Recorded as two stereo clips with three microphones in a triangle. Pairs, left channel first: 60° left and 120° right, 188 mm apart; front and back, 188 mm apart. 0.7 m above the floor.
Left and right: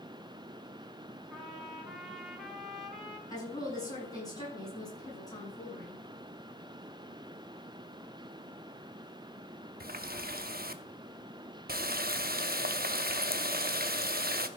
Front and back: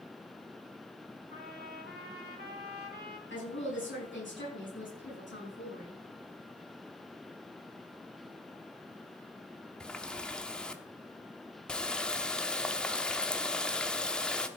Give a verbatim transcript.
As a rule, this sort of thing struck me as the most pitiful tomfoolery.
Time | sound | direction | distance
1.3 | a trumpet | 145° left | 3.5 m
3.3 | a woman speaking | 10° right | 8 m
9.8 | a running tap | 85° right | 0.9 m